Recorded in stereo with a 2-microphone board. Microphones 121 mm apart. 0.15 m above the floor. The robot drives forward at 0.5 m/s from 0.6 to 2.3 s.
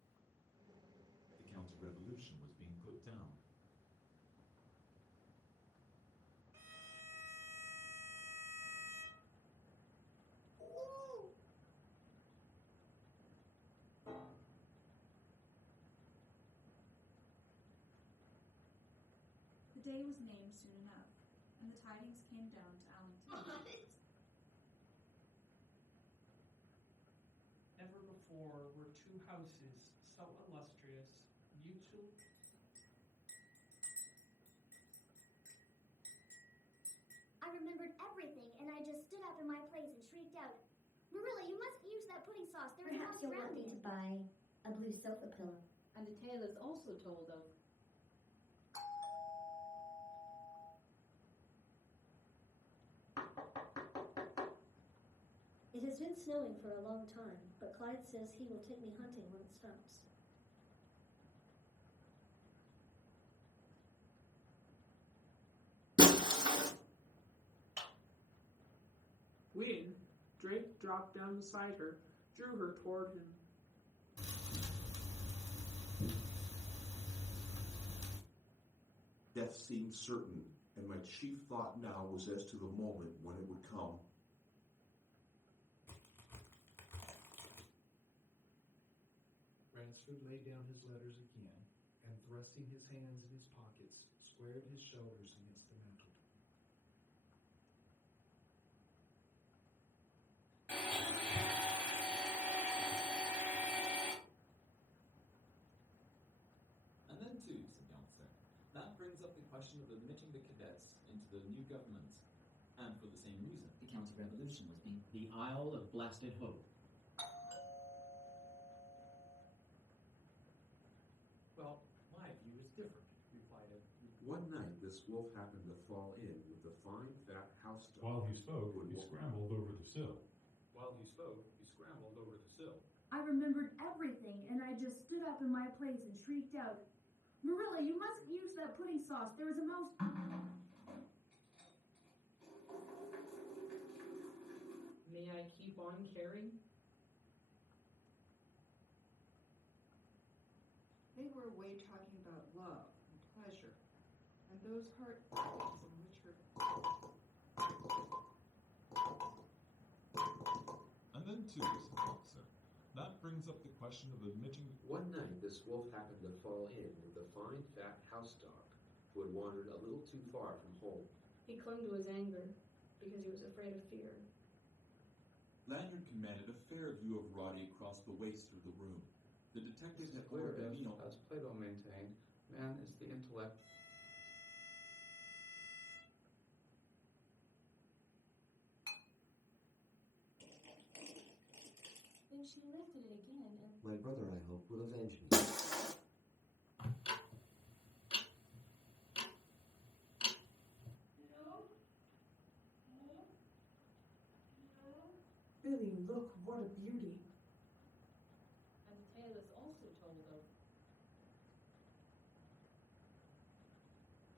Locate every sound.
1.4 s a man speaking: 30° left (ahead or behind), 1.1 m
6.5 s a violin: 20° right (ahead or behind), 0.7 m
10.6 s a bird: 25° right (ahead or behind), 1.4 m
14.1 s a piano: 25° left (ahead or behind), 0.9 m
19.8 s a woman speaking: 30° left (ahead or behind), 1.6 m
23.3 s laughter: 5° left (ahead or behind), 2 m
27.8 s a woman speaking: 5° left (ahead or behind), 2 m
32.2 s a clink: 5° right (ahead or behind), 1.9 m
37.4 s a woman speaking: centre (ahead or behind), 1.1 m
42.8 s a woman speaking: 10° left (ahead or behind), 1.6 m
45.9 s a woman speaking: 25° left (ahead or behind), 2 m
48.7 s a doorbell: 20° right (ahead or behind), 1.5 m
53.2 s knocking: 35° left (ahead or behind), 1.0 m
55.7 s a woman speaking: centre (ahead or behind), 1.2 m
66.0 s breaking glass: 40° right (ahead or behind), 0.6 m
67.8 s a clap: 20° right (ahead or behind), 2 m
69.5 s a woman speaking: 25° right (ahead or behind), 1.3 m
74.2 s a thud: 35° left (ahead or behind), 1.7 m
79.3 s a man speaking: 25° left (ahead or behind), 1.6 m
85.9 s a crack: 20° left (ahead or behind), 0.6 m
89.7 s a man speaking: 15° right (ahead or behind), 2 m
100.7 s a blender: 10° right (ahead or behind), 2.5 m
107.1 s a man speaking: 20° right (ahead or behind), 1.7 m
113.8 s a man speaking: 30° right (ahead or behind), 1.4 m
115.1 s a man speaking: 35° right (ahead or behind), 1.4 m
117.2 s a doorbell: 20° right (ahead or behind), 1.5 m
121.6 s a man speaking: 20° right (ahead or behind), 1.3 m
124.2 s a man speaking: 25° left (ahead or behind), 1.9 m
128.0 s a man speaking: 10° right (ahead or behind), 2.5 m
130.7 s a man speaking: 15° right (ahead or behind), 1.4 m
133.1 s a woman speaking: 20° left (ahead or behind), 1.2 m
140.0 s a running tap: 5° right (ahead or behind), 0.8 m
145.0 s a woman speaking: 15° right (ahead or behind), 1.4 m
151.2 s a woman speaking: 10° left (ahead or behind), 1.2 m
155.3 s knocking: 30° left (ahead or behind), 0.8 m
161.1 s a man speaking: 5° left (ahead or behind), 1.1 m
164.8 s a man speaking: 10° right (ahead or behind), 1.3 m
171.5 s a woman speaking: 10° right (ahead or behind), 1.5 m
175.7 s a man speaking: 25° right (ahead or behind), 1.7 m
179.9 s a man speaking: 10° right (ahead or behind), 1.4 m
183.6 s a violin: 60° right (ahead or behind), 0.8 m
188.9 s a clink: 30° left (ahead or behind), 1.0 m
190.4 s crushing: 20° right (ahead or behind), 1.1 m
192.3 s a woman speaking: 20° right (ahead or behind), 2 m
193.8 s a man speaking: 25° right (ahead or behind), 1.1 m
195.3 s breaking glass: 5° left (ahead or behind), 0.5 m
196.8 s ticking: 50° left (ahead or behind), 0.6 m
201.2 s a child speaking: 55° right (ahead or behind), 1.7 m
205.6 s a woman speaking: 20° right (ahead or behind), 1.1 m
208.8 s a woman speaking: 25° right (ahead or behind), 2 m